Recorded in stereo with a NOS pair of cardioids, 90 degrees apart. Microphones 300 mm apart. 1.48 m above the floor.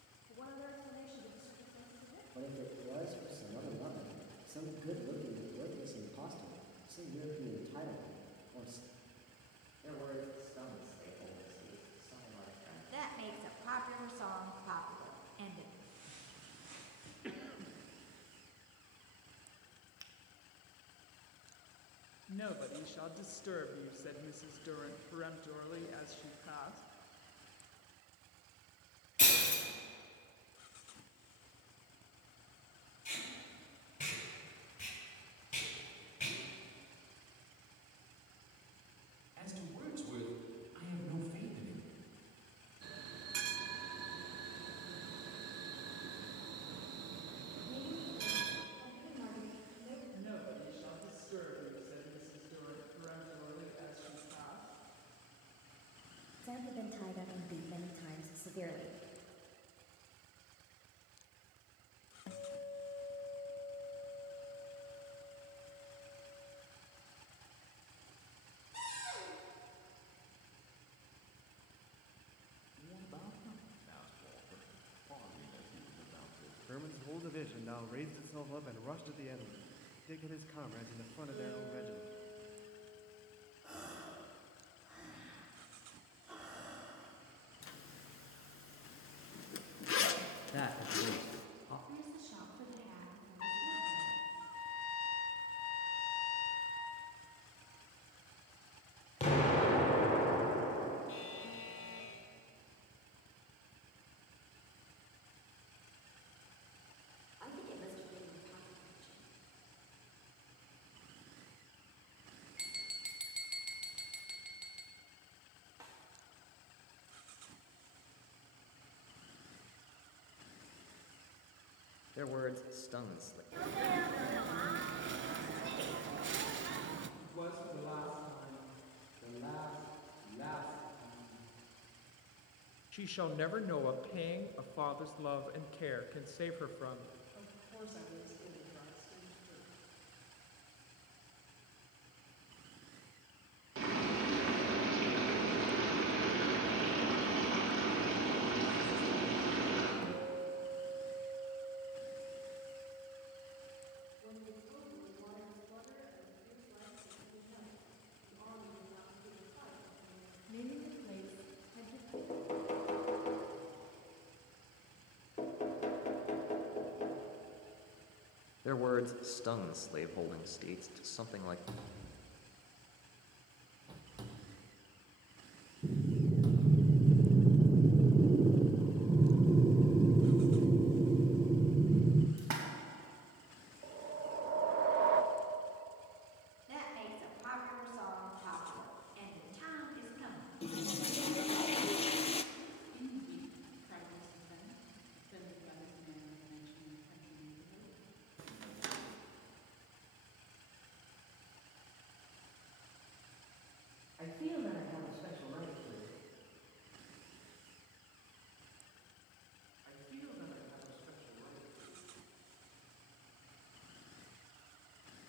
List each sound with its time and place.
0.3 s a woman speaking: 50° left, 1.3 m
2.4 s a man speaking: 15° right, 3 m
9.8 s a man speaking: 5° right, 3 m
12.9 s a woman speaking: 45° right, 1.7 m
15.8 s footsteps: 25° right, 4.5 m
17.2 s a cough: 5° right, 1.4 m
20.0 s a finger snap: 10° right, 1.0 m
22.3 s a woman speaking: 50° left, 0.9 m
29.2 s breaking glass: 25° left, 2 m
33.0 s tape being pulled: 20° left, 5 m
39.4 s a man speaking: 65° right, 3.5 m
42.8 s a bell: 50° right, 1.0 m
47.6 s a woman speaking: 20° right, 4 m
50.1 s a woman speaking: 55° right, 2.0 m
56.4 s a woman speaking: 5° left, 1.8 m
62.3 s a guitar: 45° left, 0.6 m
68.7 s a cupboard door: 20° left, 5 m
72.8 s a man speaking: 10° left, 2 m
76.7 s a man speaking: 5° left, 1.0 m
81.3 s a guitar: 50° right, 4.5 m
83.6 s a gasp: 5° right, 2.5 m
87.6 s a zipper: 45° left, 0.8 m
90.5 s a man speaking: 40° left, 0.8 m
91.9 s a woman speaking: 60° right, 3 m
93.4 s a trumpet: 55° left, 0.7 m
99.2 s an explosion: 25° left, 3 m
101.1 s a buzzer: 40° left, 1.3 m
107.4 s a woman speaking: straight ahead, 5 m
112.6 s tapping: 5° right, 1.5 m
115.8 s a snare drum: 10° right, 2.5 m
122.2 s a man speaking: 40° left, 0.8 m
123.5 s a sneeze: 40° right, 0.9 m
127.2 s a woman speaking: 25° left, 3.5 m
132.9 s a woman speaking: 50° left, 0.7 m
137.3 s a woman speaking: 5° left, 4 m
143.8 s boiling: 40° right, 3 m
150.0 s a guitar: 60° right, 1.0 m
154.2 s a woman speaking: 30° right, 5 m
160.5 s a woman speaking: 35° left, 2 m
162.1 s knocking: 20° left, 1.5 m
168.7 s a man speaking: 55° left, 0.7 m
171.7 s a cupboard door: 15° right, 1.3 m
175.8 s breathing: 10° right, 0.5 m
182.4 s a splash: 60° right, 2.5 m
183.8 s a whoosh: 40° right, 0.8 m
186.7 s a woman speaking: 45° right, 4.5 m
190.6 s a toilet flushing: 20° left, 0.6 m
192.5 s a woman speaking: 30° left, 3.5 m
198.4 s a crack: 40° right, 0.9 m
204.2 s a man speaking: 10° right, 3.5 m
209.8 s a man speaking: 55° right, 3 m